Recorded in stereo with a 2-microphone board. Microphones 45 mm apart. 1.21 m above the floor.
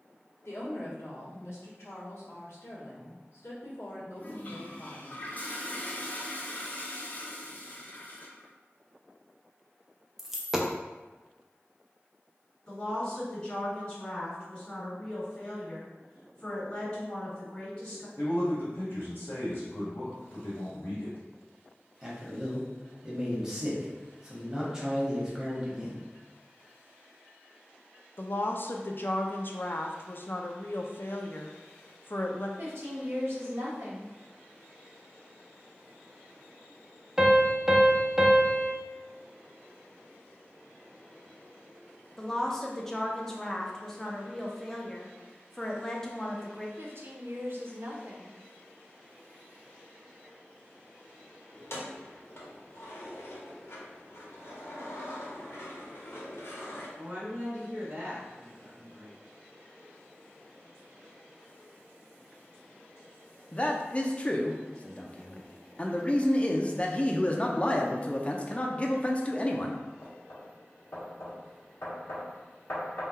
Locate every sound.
0.5 s a woman speaking: 65° left (ahead or behind), 1.6 m
4.2 s a toilet flushing: 35° left (ahead or behind), 0.8 m
10.2 s a dropped coin: 5° right (ahead or behind), 0.5 m
12.7 s a woman speaking: 30° left (ahead or behind), 1.9 m
18.2 s a man speaking: 55° left (ahead or behind), 1.7 m
22.0 s a man speaking: 20° right (ahead or behind), 1.4 m
28.2 s a woman speaking: 50° left (ahead or behind), 0.5 m
32.6 s a woman speaking: 65° right (ahead or behind), 1.2 m
37.2 s a piano: 10° right (ahead or behind), 0.6 m
42.2 s a woman speaking: 10° left (ahead or behind), 0.7 m
46.8 s a woman speaking: 55° right (ahead or behind), 0.8 m
51.5 s keys jangling: 65° left (ahead or behind), 0.9 m
57.0 s a woman speaking: 70° right (ahead or behind), 1.1 m
63.5 s a man speaking: 25° left (ahead or behind), 0.6 m
70.0 s knocking: 65° left (ahead or behind), 1.6 m